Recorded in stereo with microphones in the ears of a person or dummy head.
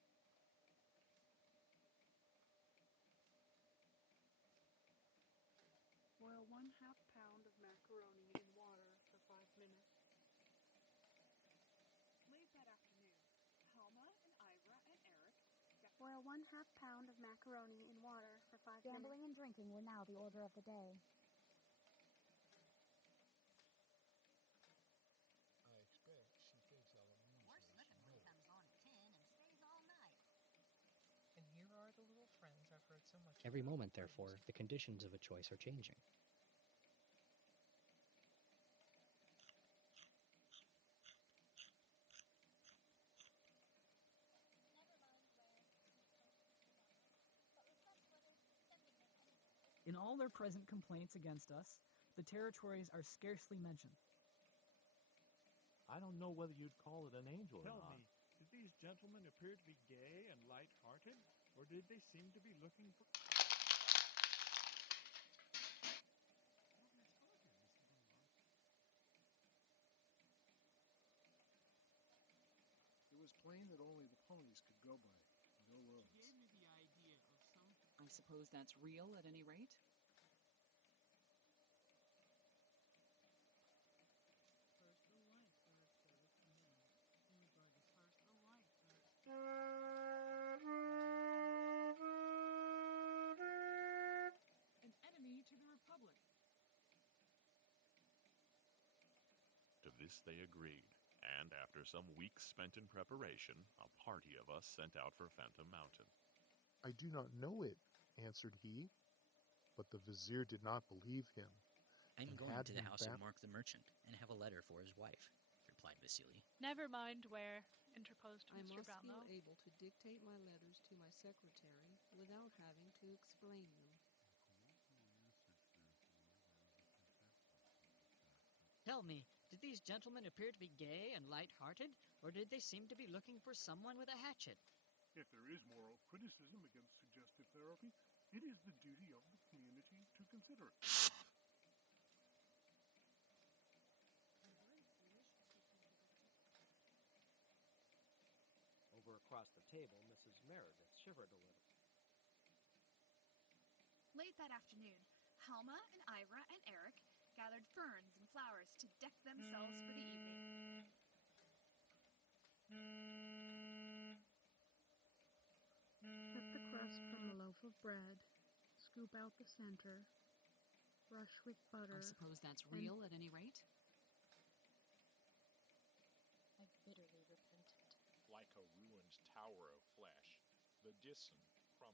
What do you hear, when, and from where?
6.2 s a woman speaking: 55° left (ahead or behind); by 9.9 s 35° left (ahead or behind)
12.3 s a woman speaking: 40° left (ahead or behind)
16.0 s a woman speaking: 20° left (ahead or behind)
18.8 s a woman speaking: 15° left (ahead or behind)
25.6 s a man speaking: 80° right
27.4 s a woman speaking: 90° right
31.4 s a woman speaking: 5° right (ahead or behind)
33.4 s a man speaking: 45° right (ahead or behind)
39.4 s chewing: 35° right (ahead or behind)
44.7 s a woman speaking: 20° left (ahead or behind)
49.9 s a man speaking: 60° left (ahead or behind)
55.9 s a man speaking: 30° left (ahead or behind)
57.6 s a man speaking: 35° left (ahead or behind)
63.1 s crushing: 45° left (ahead or behind)
66.8 s a man speaking: 55° left (ahead or behind)
73.1 s a man speaking: 85° left
76.0 s a woman speaking: 75° right (ahead or behind)
78.0 s a woman speaking: 55° right (ahead or behind)
84.8 s a woman speaking: 30° left (ahead or behind)
88.0 s a woman speaking: centre (ahead or behind)
89.3 s a flute: 50° right (ahead or behind)
94.8 s a woman speaking: 55° left (ahead or behind)
99.8 s a man speaking: 45° right (ahead or behind)
106.8 s a man speaking: 20° left (ahead or behind)
112.2 s a man speaking: 75° right (ahead or behind)
116.6 s a woman speaking: 5° right (ahead or behind)
118.5 s a woman speaking: 75° left (ahead or behind)
124.2 s a man speaking: 80° left
128.9 s a man speaking: 65° left (ahead or behind)
135.2 s a man speaking: 15° right (ahead or behind)
140.8 s a whoosh: 80° right
144.4 s a woman speaking: 85° right
148.9 s a man speaking: 35° left (ahead or behind)
154.1 s a woman speaking: 90° right
159.4 s a phone buzzing: 5° left (ahead or behind)
166.3 s a woman speaking: 25° left (ahead or behind)
171.9 s a woman speaking: 85° left
176.6 s a woman speaking: 25° left (ahead or behind)
178.3 s a man speaking: 5° right (ahead or behind)